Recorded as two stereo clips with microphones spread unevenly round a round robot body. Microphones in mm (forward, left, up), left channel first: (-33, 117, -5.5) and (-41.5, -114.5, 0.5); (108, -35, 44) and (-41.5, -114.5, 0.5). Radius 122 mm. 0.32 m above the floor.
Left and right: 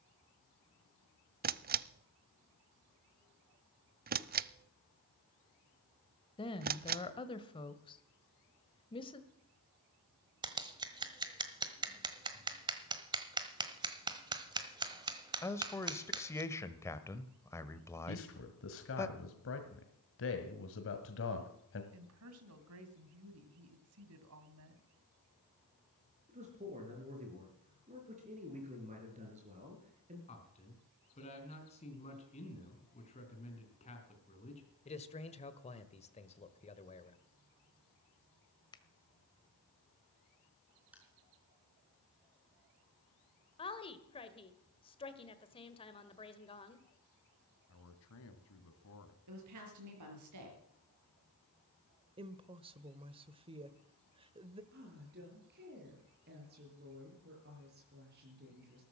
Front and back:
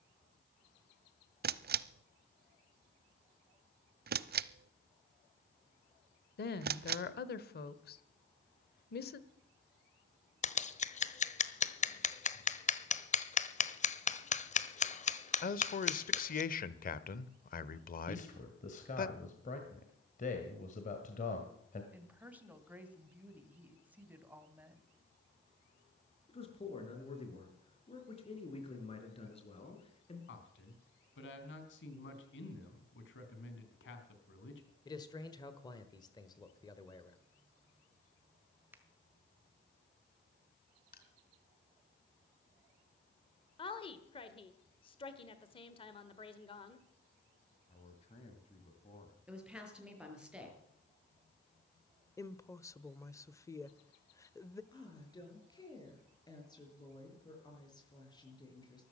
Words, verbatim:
Then there are other folks. Missus As for asphyxiation, Captain, I replied. He stroked the scowls that... brightly. Day was about to dawn. And in personal grace and beauty, he exceeded all men. It was poor and unworthy work, work which any weakling might have done as well, and opted. But I have not seen much in them which recommended Catholic religion. It is strange how quiet these things look the other way around. I'll eat, cried he, striking at the same time on the brazen gong. Our tramp drew before us. It was passed to me by mistake. Impossible, my Sophia. The... Ah, don't care, answered Lloyd, her eyes flashing dangerously.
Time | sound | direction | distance
1.4 | a camera shutter | 145° right | 0.6 m
6.4 | a woman speaking | 30° left | 1.2 m
10.4 | scissors | 20° right | 1.2 m
15.4 | a man speaking | 20° left | 1.0 m
18.1 | a man speaking | 85° left | 1.7 m
21.9 | a woman speaking | 80° right | 2.5 m
26.3 | a man speaking | 30° right | 5 m
30.3 | a man speaking | 25° left | 3.5 m
34.9 | a man speaking | 100° left | 1.4 m
38.7 | a finger snap | 150° left | 1.4 m
40.9 | crushing | 10° right | 3 m
43.6 | a woman speaking | 80° left | 1.5 m
47.7 | a man speaking | 95° left | 2 m
49.3 | a woman speaking | 70° right | 5.5 m
52.2 | a woman speaking | 55° right | 0.9 m
54.7 | a woman speaking | 40° right | 7 m